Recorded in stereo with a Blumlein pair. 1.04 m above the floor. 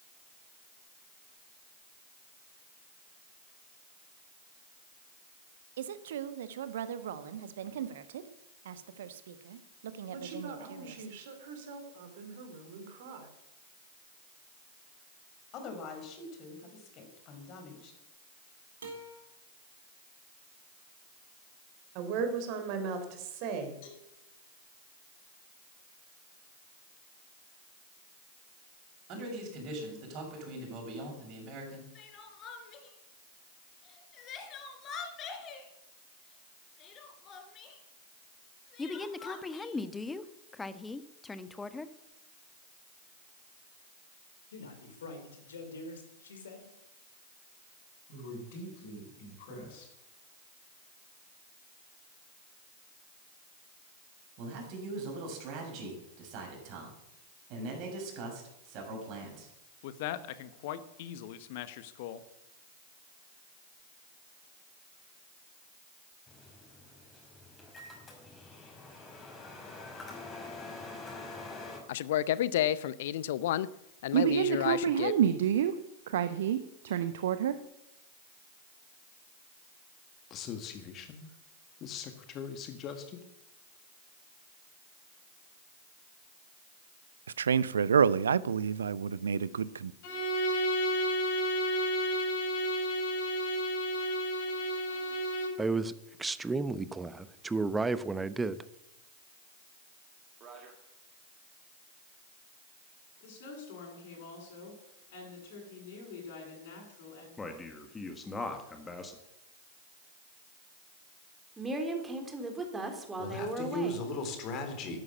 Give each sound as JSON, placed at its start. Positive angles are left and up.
{"t": 5.8, "sound": "a woman speaking", "azimuth_deg": -60, "distance_m": 1.3}
{"t": 10.1, "sound": "a woman speaking", "azimuth_deg": -55, "distance_m": 4.0}
{"t": 15.5, "sound": "a woman speaking", "azimuth_deg": 35, "distance_m": 5.0}
{"t": 18.8, "sound": "a guitar", "azimuth_deg": -70, "distance_m": 3.5}
{"t": 21.9, "sound": "a woman speaking", "azimuth_deg": -45, "distance_m": 3.5}
{"t": 23.8, "sound": "a cowbell", "azimuth_deg": 50, "distance_m": 8.5}
{"t": 29.1, "sound": "a man speaking", "azimuth_deg": -40, "distance_m": 7.5}
{"t": 31.9, "sound": "crying", "azimuth_deg": 30, "distance_m": 2.5}
{"t": 38.8, "sound": "a woman speaking", "azimuth_deg": 10, "distance_m": 1.2}
{"t": 44.5, "sound": "a man speaking", "azimuth_deg": 65, "distance_m": 4.0}
{"t": 48.1, "sound": "a woman speaking", "azimuth_deg": 55, "distance_m": 9.0}
{"t": 54.4, "sound": "a man speaking", "azimuth_deg": -40, "distance_m": 6.0}
{"t": 59.8, "sound": "a man speaking", "azimuth_deg": 50, "distance_m": 1.3}
{"t": 66.3, "sound": "a microwave", "azimuth_deg": 20, "distance_m": 5.5}
{"t": 71.9, "sound": "a man speaking", "azimuth_deg": 55, "distance_m": 0.6}
{"t": 74.1, "sound": "a woman speaking", "azimuth_deg": -60, "distance_m": 0.8}
{"t": 80.3, "sound": "a man speaking", "azimuth_deg": 35, "distance_m": 1.8}
{"t": 87.3, "sound": "a man speaking", "azimuth_deg": -70, "distance_m": 0.6}
{"t": 90.0, "sound": "a violin", "azimuth_deg": 50, "distance_m": 6.5}
{"t": 95.6, "sound": "a man speaking", "azimuth_deg": -10, "distance_m": 0.9}
{"t": 100.4, "sound": "a man speaking", "azimuth_deg": -35, "distance_m": 3.0}
{"t": 103.2, "sound": "a woman speaking", "azimuth_deg": 50, "distance_m": 9.0}
{"t": 107.4, "sound": "a man speaking", "azimuth_deg": 15, "distance_m": 1.8}
{"t": 111.6, "sound": "a woman speaking", "azimuth_deg": -15, "distance_m": 3.5}
{"t": 113.2, "sound": "a man speaking", "azimuth_deg": 35, "distance_m": 4.0}